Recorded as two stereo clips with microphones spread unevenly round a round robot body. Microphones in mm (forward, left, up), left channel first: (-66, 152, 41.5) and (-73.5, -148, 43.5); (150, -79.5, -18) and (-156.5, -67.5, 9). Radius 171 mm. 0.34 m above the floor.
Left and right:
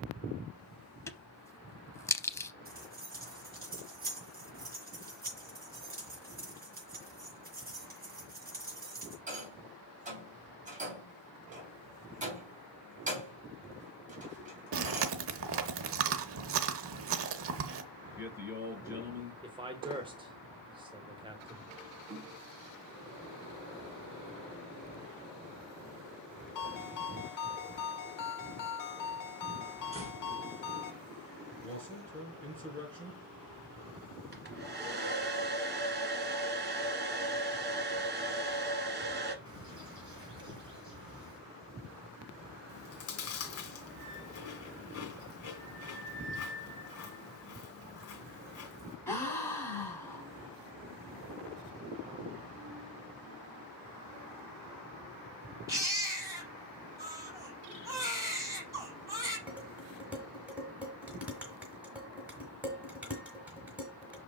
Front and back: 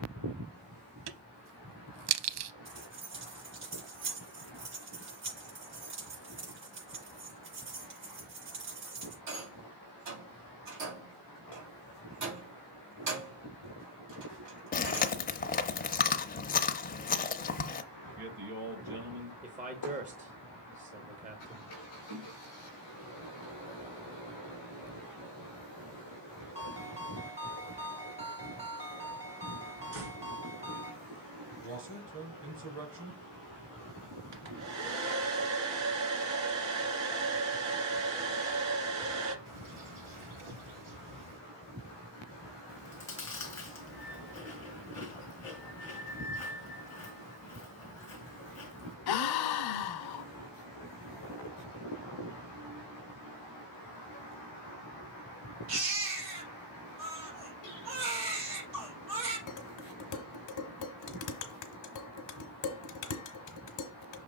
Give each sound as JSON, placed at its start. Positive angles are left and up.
{"t": 1.1, "sound": "a crack", "azimuth_deg": 170, "distance_m": 0.7}
{"t": 2.6, "sound": "keys jangling", "azimuth_deg": -150, "distance_m": 4.0}
{"t": 9.3, "sound": "a rattle", "azimuth_deg": -155, "distance_m": 3.0}
{"t": 14.7, "sound": "chewing", "azimuth_deg": -55, "distance_m": 0.7}
{"t": 17.9, "sound": "a man speaking", "azimuth_deg": -170, "distance_m": 5.0}
{"t": 19.4, "sound": "a man speaking", "azimuth_deg": -140, "distance_m": 0.9}
{"t": 22.1, "sound": "knocking", "azimuth_deg": -170, "distance_m": 3.0}
{"t": 26.6, "sound": "a ringtone", "azimuth_deg": 105, "distance_m": 1.5}
{"t": 29.9, "sound": "a door slam", "azimuth_deg": -160, "distance_m": 3.0}
{"t": 31.6, "sound": "a man speaking", "azimuth_deg": -140, "distance_m": 4.0}
{"t": 34.3, "sound": "a hair dryer", "azimuth_deg": -150, "distance_m": 1.7}
{"t": 39.5, "sound": "a bird", "azimuth_deg": -170, "distance_m": 5.0}
{"t": 42.7, "sound": "chewing", "azimuth_deg": 75, "distance_m": 1.5}
{"t": 49.1, "sound": "a gasp", "azimuth_deg": 5, "distance_m": 0.8}
{"t": 55.7, "sound": "a baby crying", "azimuth_deg": -170, "distance_m": 4.0}
{"t": 59.5, "sound": "dishes clattering", "azimuth_deg": -5, "distance_m": 1.2}